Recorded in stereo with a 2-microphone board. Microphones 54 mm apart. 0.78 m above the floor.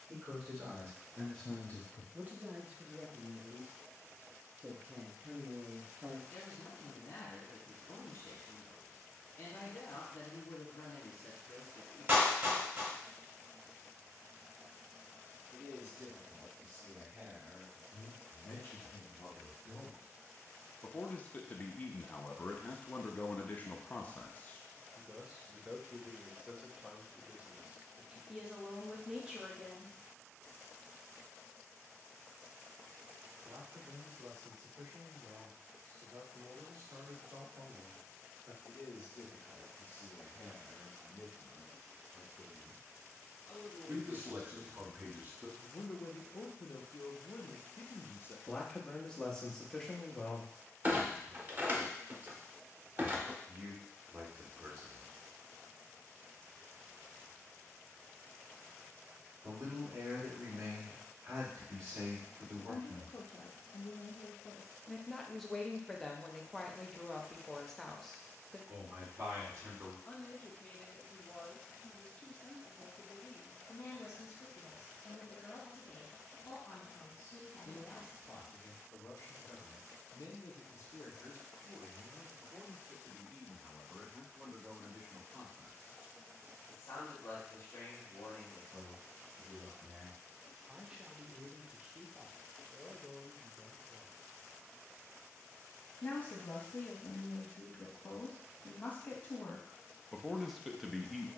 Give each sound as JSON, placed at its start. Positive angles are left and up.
{"t": 0.1, "sound": "a man speaking", "side_deg": -50, "distance_m": 1.6}
{"t": 2.1, "sound": "a man speaking", "side_deg": -30, "distance_m": 0.7}
{"t": 6.3, "sound": "a woman speaking", "side_deg": 55, "distance_m": 1.5}
{"t": 12.1, "sound": "a clap", "side_deg": -40, "distance_m": 2.0}
{"t": 15.5, "sound": "a man speaking", "side_deg": -40, "distance_m": 1.6}
{"t": 17.9, "sound": "a man speaking", "side_deg": 60, "distance_m": 1.9}
{"t": 20.8, "sound": "a man speaking", "side_deg": 30, "distance_m": 0.5}
{"t": 25.0, "sound": "a man speaking", "side_deg": -20, "distance_m": 0.9}
{"t": 28.3, "sound": "a woman speaking", "side_deg": -15, "distance_m": 0.9}
{"t": 33.4, "sound": "a man speaking", "side_deg": -70, "distance_m": 1.3}
{"t": 38.6, "sound": "a man speaking", "side_deg": 35, "distance_m": 1.1}
{"t": 43.9, "sound": "a man speaking", "side_deg": -40, "distance_m": 1.1}
{"t": 45.6, "sound": "a man speaking", "side_deg": 45, "distance_m": 0.6}
{"t": 48.5, "sound": "a man speaking", "side_deg": 10, "distance_m": 0.9}
{"t": 50.8, "sound": "a clunk", "side_deg": -35, "distance_m": 0.7}
{"t": 53.5, "sound": "a man speaking", "side_deg": -60, "distance_m": 1.7}
{"t": 59.4, "sound": "a man speaking", "side_deg": -55, "distance_m": 1.8}
{"t": 62.6, "sound": "a woman speaking", "side_deg": 55, "distance_m": 0.6}
{"t": 64.9, "sound": "a woman speaking", "side_deg": 5, "distance_m": 0.6}
{"t": 68.7, "sound": "a man speaking", "side_deg": -60, "distance_m": 1.4}
{"t": 70.0, "sound": "a woman speaking", "side_deg": 15, "distance_m": 0.8}
{"t": 73.7, "sound": "a woman speaking", "side_deg": 60, "distance_m": 2.0}
{"t": 77.7, "sound": "a man speaking", "side_deg": 65, "distance_m": 1.7}
{"t": 82.4, "sound": "a man speaking", "side_deg": -45, "distance_m": 1.5}
{"t": 86.7, "sound": "a man speaking", "side_deg": 45, "distance_m": 1.8}
{"t": 88.7, "sound": "a man speaking", "side_deg": -45, "distance_m": 2.0}
{"t": 90.7, "sound": "a man speaking", "side_deg": -15, "distance_m": 0.7}
{"t": 96.0, "sound": "a woman speaking", "side_deg": 35, "distance_m": 0.9}
{"t": 100.1, "sound": "a man speaking", "side_deg": 0, "distance_m": 0.5}